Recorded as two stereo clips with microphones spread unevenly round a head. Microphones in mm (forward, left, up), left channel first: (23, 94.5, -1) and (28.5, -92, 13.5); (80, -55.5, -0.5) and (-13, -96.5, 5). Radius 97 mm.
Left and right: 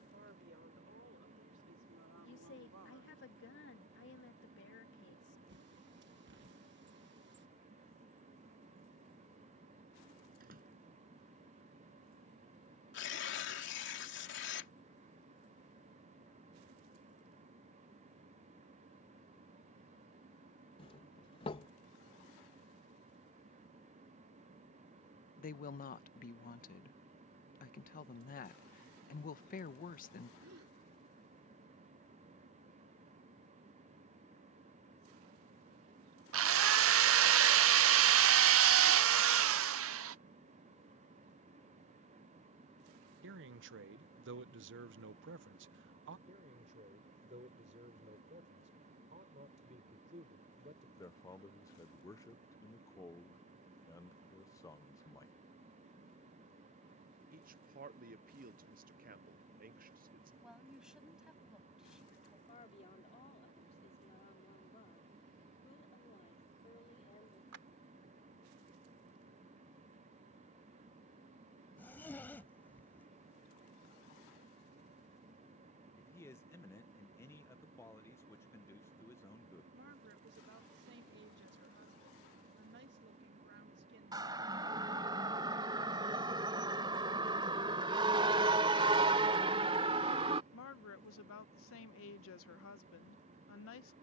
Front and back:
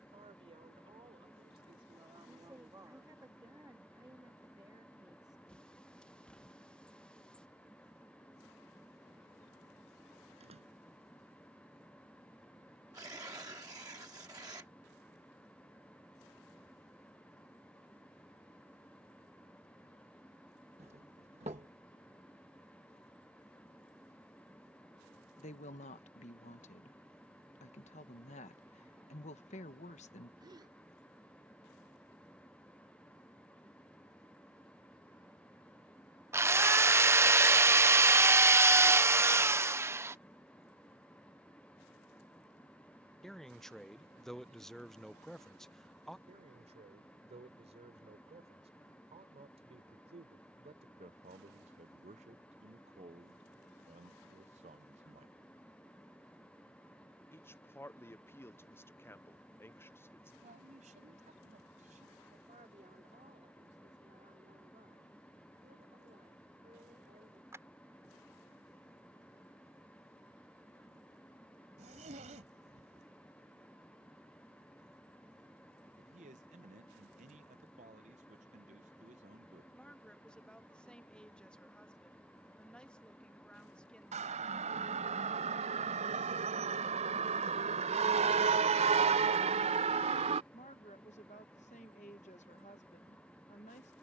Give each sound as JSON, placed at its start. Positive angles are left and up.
{"t": 0.1, "sound": "a woman speaking", "azimuth_deg": -135}
{"t": 2.2, "sound": "a woman speaking", "azimuth_deg": 130}
{"t": 5.5, "sound": "a bird", "azimuth_deg": -55}
{"t": 10.4, "sound": "a door slam", "azimuth_deg": -140}
{"t": 12.9, "sound": "tearing paper", "azimuth_deg": 130}
{"t": 20.8, "sound": "a doorbell", "azimuth_deg": 155}
{"t": 25.4, "sound": "a woman speaking", "azimuth_deg": 45}
{"t": 30.4, "sound": "a gasp", "azimuth_deg": -110}
{"t": 36.3, "sound": "a drill", "azimuth_deg": -90}
{"t": 43.2, "sound": "a man speaking", "azimuth_deg": -65}
{"t": 46.3, "sound": "a man speaking", "azimuth_deg": -145}
{"t": 51.0, "sound": "a man speaking", "azimuth_deg": 165}
{"t": 57.3, "sound": "a man speaking", "azimuth_deg": -45}
{"t": 60.4, "sound": "a woman speaking", "azimuth_deg": -175}
{"t": 62.5, "sound": "a woman speaking", "azimuth_deg": 155}
{"t": 67.5, "sound": "a clap", "azimuth_deg": -95}
{"t": 71.8, "sound": "a zipper", "azimuth_deg": 175}
{"t": 76.0, "sound": "a man speaking", "azimuth_deg": 170}
{"t": 79.7, "sound": "a woman speaking", "azimuth_deg": -60}
{"t": 84.1, "sound": "a siren", "azimuth_deg": -160}
{"t": 90.5, "sound": "a woman speaking", "azimuth_deg": 75}